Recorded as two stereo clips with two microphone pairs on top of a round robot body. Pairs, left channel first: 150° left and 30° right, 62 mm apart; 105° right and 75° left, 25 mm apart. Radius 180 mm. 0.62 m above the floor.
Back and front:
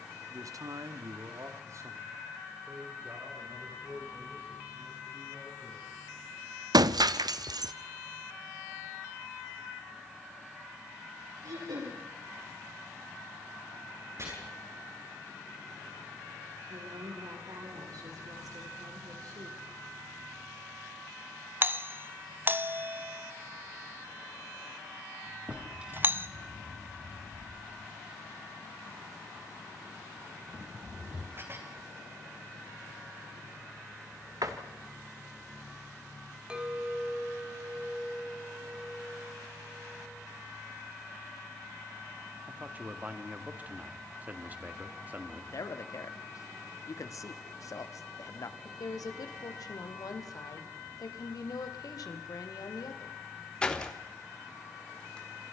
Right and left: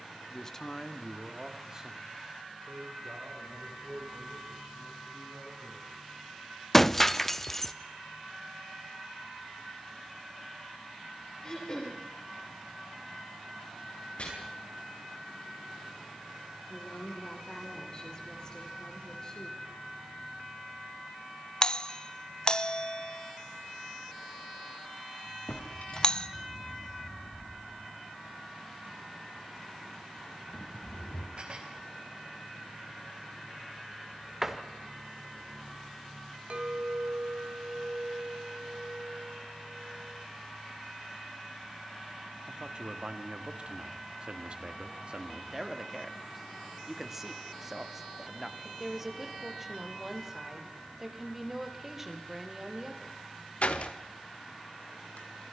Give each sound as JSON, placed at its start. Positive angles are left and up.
{"t": 0.3, "sound": "a man speaking", "azimuth_deg": -50, "distance_m": 2.0}
{"t": 6.7, "sound": "breaking glass", "azimuth_deg": -30, "distance_m": 0.7}
{"t": 11.4, "sound": "throat clearing", "azimuth_deg": -50, "distance_m": 5.5}
{"t": 14.2, "sound": "chopping", "azimuth_deg": -75, "distance_m": 10.0}
{"t": 16.7, "sound": "a woman speaking", "azimuth_deg": -50, "distance_m": 3.5}
{"t": 21.6, "sound": "a doorbell", "azimuth_deg": -75, "distance_m": 1.1}
{"t": 25.5, "sound": "a drawer", "azimuth_deg": -105, "distance_m": 3.0}
{"t": 31.4, "sound": "dishes clattering", "azimuth_deg": 20, "distance_m": 3.5}
{"t": 34.4, "sound": "a door slam", "azimuth_deg": -10, "distance_m": 2.0}
{"t": 36.5, "sound": "a clink", "azimuth_deg": 45, "distance_m": 4.0}
{"t": 42.5, "sound": "a man speaking", "azimuth_deg": 35, "distance_m": 2.5}
{"t": 45.5, "sound": "a man speaking", "azimuth_deg": 150, "distance_m": 2.0}
{"t": 48.6, "sound": "a woman speaking", "azimuth_deg": 150, "distance_m": 3.0}
{"t": 53.6, "sound": "a door slam", "azimuth_deg": -140, "distance_m": 1.8}